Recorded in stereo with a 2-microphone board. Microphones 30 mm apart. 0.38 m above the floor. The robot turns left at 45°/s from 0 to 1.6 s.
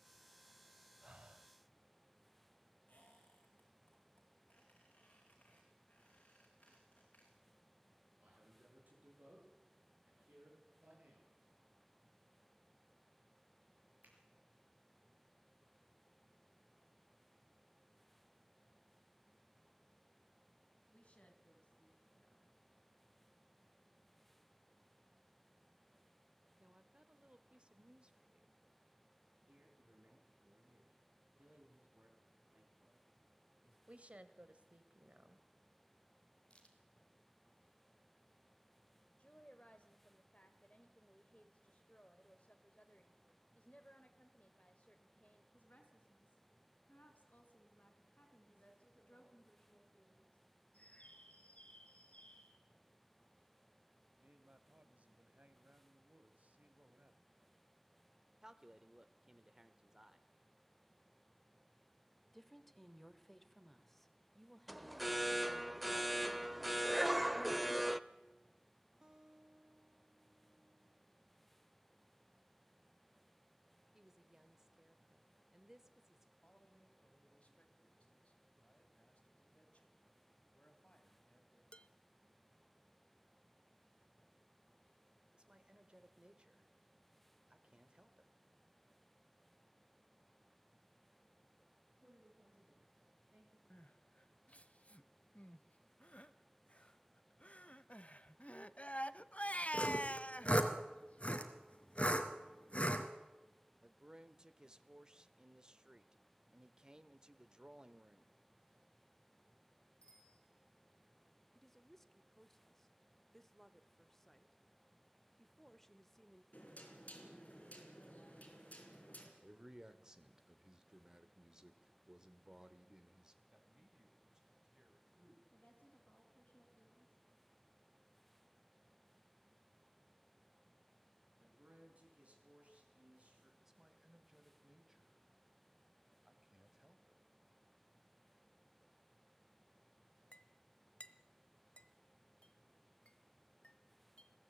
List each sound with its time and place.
1.0 s breathing: 35° right (ahead or behind), 0.7 m; by 1.5 s 55° right (ahead or behind), 0.7 m
2.9 s a squeak: 50° left (ahead or behind), 5 m
8.2 s a man speaking: 70° right (ahead or behind), 7.5 m
14.0 s a finger snap: 75° right (ahead or behind), 7 m
20.9 s a woman speaking: 40° left (ahead or behind), 3 m
26.6 s a woman speaking: 30° right (ahead or behind), 1.3 m
29.5 s a man speaking: 65° right (ahead or behind), 5.5 m
33.9 s a woman speaking: 40° right (ahead or behind), 1.4 m
36.5 s a crack: 35° left (ahead or behind), 3 m
39.2 s a woman speaking: 45° left (ahead or behind), 1.3 m
45.5 s a woman speaking: 60° left (ahead or behind), 4 m
48.5 s a woman speaking: 40° left (ahead or behind), 5 m
50.7 s a bird: 45° left (ahead or behind), 2.5 m
54.2 s a man speaking: 50° right (ahead or behind), 1.7 m
58.4 s a man speaking: 15° right (ahead or behind), 0.9 m
62.3 s a woman speaking: 10° left (ahead or behind), 1.3 m
64.7 s an alarm: centre (ahead or behind), 0.7 m
69.0 s a guitar: 25° right (ahead or behind), 1.3 m
73.9 s a woman speaking: 15° right (ahead or behind), 1.2 m
76.4 s a man speaking: 40° left (ahead or behind), 3 m
81.7 s dishes clattering: 35° left (ahead or behind), 0.6 m
85.3 s a man speaking: 35° right (ahead or behind), 1.7 m
92.0 s a woman speaking: 50° right (ahead or behind), 7.5 m
93.7 s crying: 50° left (ahead or behind), 0.6 m
99.7 s sawing: 45° left (ahead or behind), 1.8 m
103.8 s a man speaking: 25° right (ahead or behind), 0.8 m
110.0 s a bicycle bell: 30° left (ahead or behind), 4.5 m
111.5 s a woman speaking: 10° left (ahead or behind), 0.9 m
116.5 s knocking: 50° left (ahead or behind), 4 m
119.4 s a man speaking: 20° right (ahead or behind), 1.5 m
123.5 s a man speaking: 20° right (ahead or behind), 3 m
125.5 s a woman speaking: 60° left (ahead or behind), 3.5 m
131.4 s a man speaking: 45° right (ahead or behind), 4 m
133.6 s a man speaking: 10° right (ahead or behind), 2.5 m
140.3 s a clink: 40° left (ahead or behind), 1.0 m